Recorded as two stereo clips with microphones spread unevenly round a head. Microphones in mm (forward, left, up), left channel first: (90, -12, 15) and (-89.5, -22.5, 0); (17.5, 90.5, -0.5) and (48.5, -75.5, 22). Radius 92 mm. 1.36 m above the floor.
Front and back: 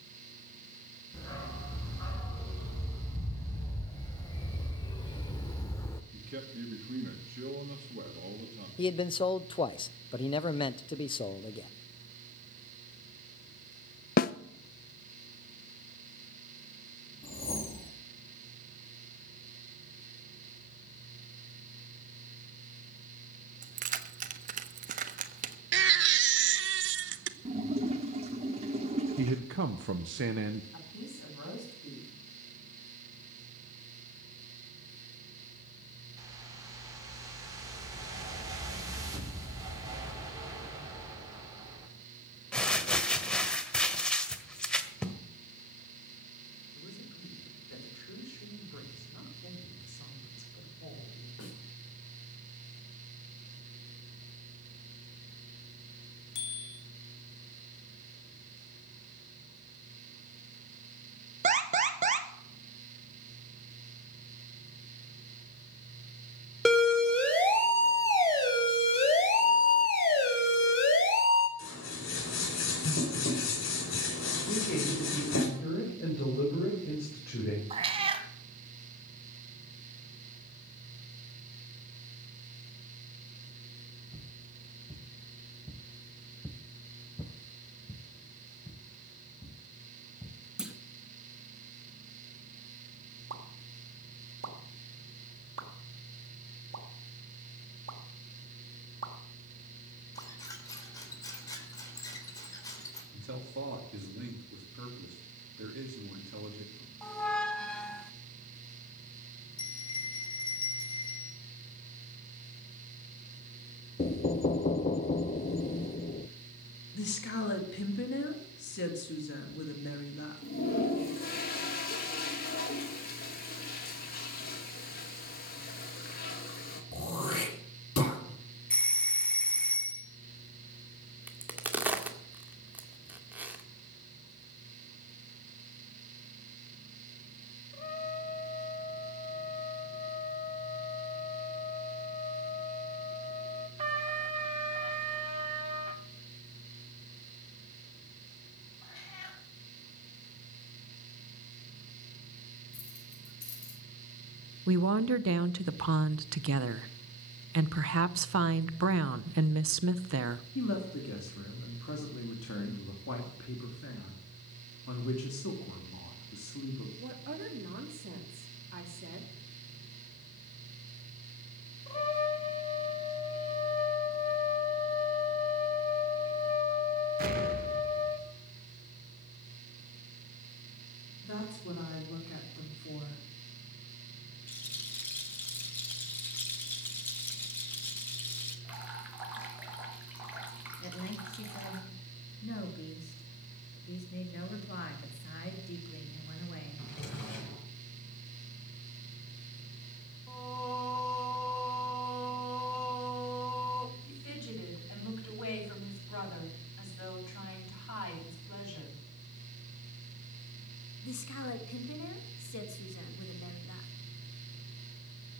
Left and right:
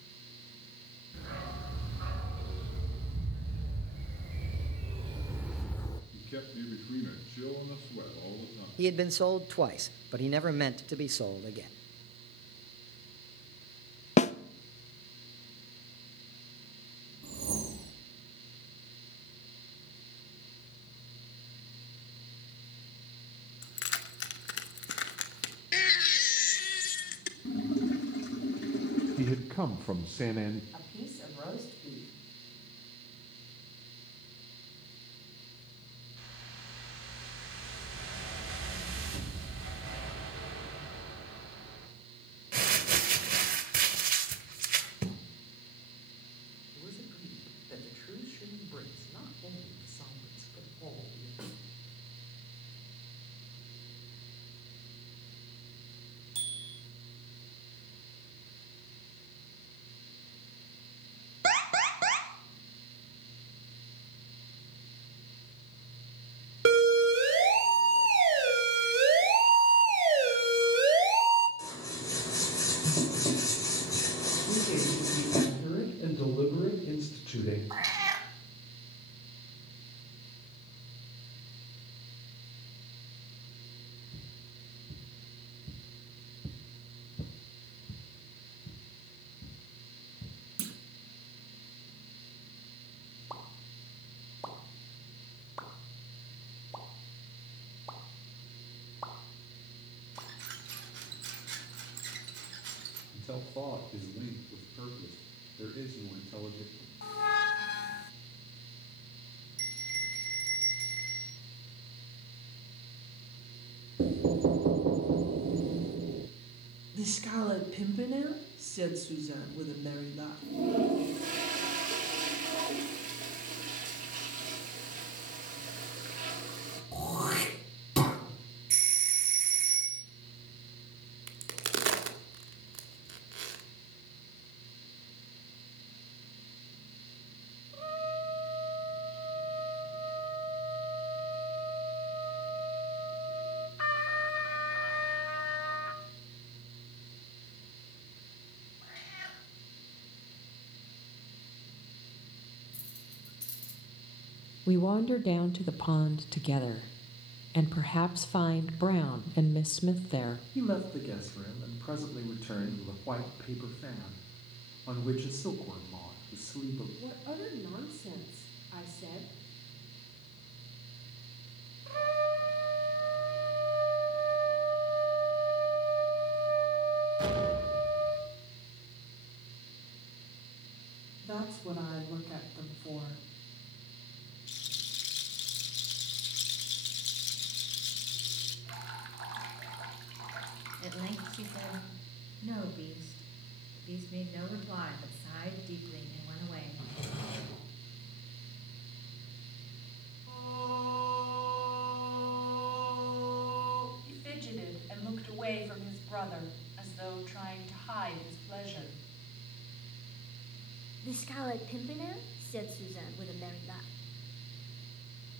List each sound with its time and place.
1.1 s a dog barking: 70° right, 5.5 m; by 6.0 s 55° left, 1.1 m
6.1 s a man speaking: 140° left, 2 m
8.8 s a man speaking: 60° right, 0.7 m
14.2 s a snare drum: 50° left, 0.7 m
17.2 s a whoosh: 55° right, 3.5 m
23.6 s keys jangling: 135° left, 1.1 m
25.7 s a baby crying: 150° left, 0.9 m
27.4 s a splash: 125° left, 1.3 m
29.2 s a man speaking: 165° right, 0.9 m
30.7 s a woman speaking: 15° left, 8.5 m
36.2 s a whoosh: 105° right, 4.5 m
42.5 s crumpling: 75° right, 1.6 m
46.8 s a man speaking: 25° left, 5 m
51.4 s a snare drum: 5° left, 4.5 m
56.4 s a bicycle bell: 20° right, 4.5 m
61.4 s an alarm: 130° right, 1.8 m
66.7 s a siren: 85° right, 4 m; by 71.5 s 5° right, 3 m
71.6 s scissors: 30° left, 4.5 m
74.5 s a man speaking: 45° left, 5 m
77.7 s a cat meowing: 130° right, 1.5 m
84.1 s footsteps: 95° right, 4.5 m; by 90.3 s 75° left, 5.5 m
90.6 s a clunk: 90° right, 1.9 m
93.3 s a pop: 170° right, 3.5 m
100.2 s a squeak: 65° right, 3.5 m
103.1 s a man speaking: 150° right, 3 m
107.0 s a squeak: 85° left, 0.6 m
109.6 s a bell: 60° right, 5 m
114.0 s knocking: 50° right, 0.6 m
116.9 s a woman speaking: 25° right, 3 m
120.4 s a toilet flushing: 35° right, 3 m
126.9 s throat clearing: 15° left, 9.5 m
128.7 s a doorbell: 80° right, 1.2 m
131.3 s a crack: 95° right, 1.9 m
137.7 s a trumpet: 30° right, 1.3 m
143.8 s a trumpet: 120° left, 2 m
148.8 s a cat meowing: 60° left, 7.5 m
152.7 s keys jangling: 35° left, 7 m
154.7 s a woman speaking: 165° left, 0.9 m
160.6 s a man speaking: 25° left, 2.5 m
167.0 s a woman speaking: 140° right, 3 m
171.9 s a trumpet: 55° right, 2 m
177.2 s an explosion: 140° right, 0.7 m
181.2 s a woman speaking: 5° right, 4 m
184.5 s a rattle: 85° left, 1.6 m
188.7 s dripping: 95° right, 4 m
190.8 s a woman speaking: 35° right, 3.5 m
196.8 s a drawer: 40° left, 8 m
200.3 s singing: 80° right, 2.5 m
204.1 s a woman speaking: 15° left, 9 m
211.0 s a woman speaking: 20° left, 2.5 m